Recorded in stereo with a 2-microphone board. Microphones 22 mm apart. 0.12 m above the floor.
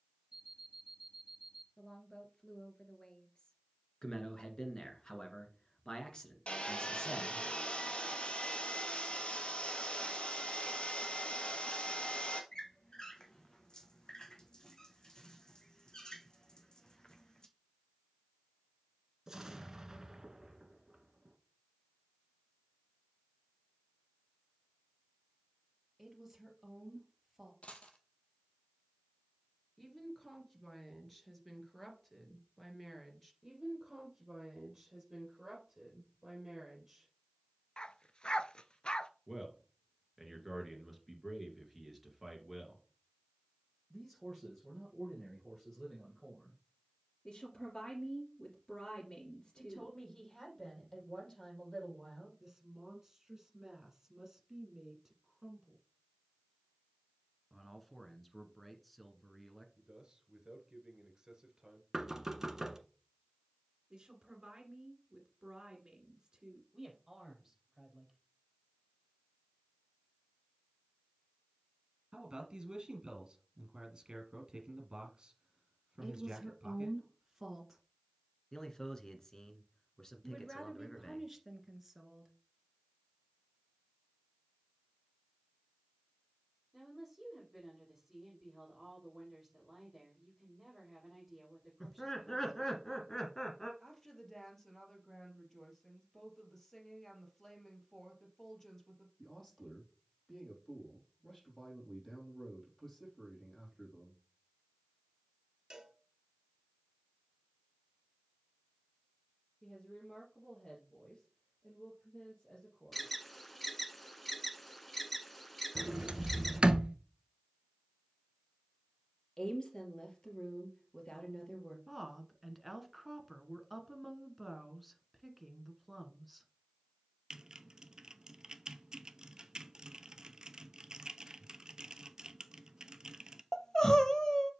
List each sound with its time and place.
0.3 s an alarm clock: 30° right (ahead or behind), 1.4 m
1.8 s a woman speaking: 35° left (ahead or behind), 1.7 m
4.0 s a man speaking: 35° left (ahead or behind), 1.8 m
6.5 s sawing: 60° left (ahead or behind), 1.6 m
12.5 s a squeak: 35° left (ahead or behind), 0.9 m
19.3 s an explosion: 25° right (ahead or behind), 1.3 m
26.0 s a woman speaking: 5° right (ahead or behind), 2.5 m
27.6 s a dropped coin: 75° left (ahead or behind), 1.3 m
29.8 s a woman speaking: 5° left (ahead or behind), 2.5 m
33.4 s a woman speaking: 20° right (ahead or behind), 3 m
37.8 s a dog barking: 45° left (ahead or behind), 0.6 m
39.3 s a man speaking: centre (ahead or behind), 2 m
43.9 s a man speaking: 10° left (ahead or behind), 2.5 m
47.2 s a woman speaking: 35° left (ahead or behind), 2.5 m
49.6 s a woman speaking: 20° left (ahead or behind), 4.5 m
52.4 s a woman speaking: 20° right (ahead or behind), 3.5 m
57.5 s a man speaking: centre (ahead or behind), 1.2 m
59.8 s a man speaking: 35° right (ahead or behind), 2 m
61.9 s knocking: 20° right (ahead or behind), 1.1 m
63.9 s a woman speaking: 35° right (ahead or behind), 1.9 m
66.7 s a man speaking: 15° right (ahead or behind), 3.5 m
72.1 s a man speaking: 40° right (ahead or behind), 2 m
76.0 s a woman speaking: 5° right (ahead or behind), 1.7 m
78.5 s a man speaking: 25° left (ahead or behind), 1.3 m
80.2 s a woman speaking: 5° right (ahead or behind), 1.7 m
86.7 s a woman speaking: 5° right (ahead or behind), 4 m
91.8 s laughter: 15° left (ahead or behind), 1.4 m
93.8 s a woman speaking: 20° left (ahead or behind), 2.5 m
99.2 s a man speaking: 10° left (ahead or behind), 4 m
105.7 s a cowbell: 30° right (ahead or behind), 3 m
109.6 s a woman speaking: 25° left (ahead or behind), 2.5 m
112.9 s an alarm: 5° left (ahead or behind), 0.9 m
115.8 s a sliding door: 55° right (ahead or behind), 0.8 m
119.4 s a woman speaking: 35° left (ahead or behind), 2 m
121.9 s a woman speaking: 5° right (ahead or behind), 1.3 m
127.3 s typing on a keyboard: 35° right (ahead or behind), 0.6 m
133.5 s crying: 30° left (ahead or behind), 0.8 m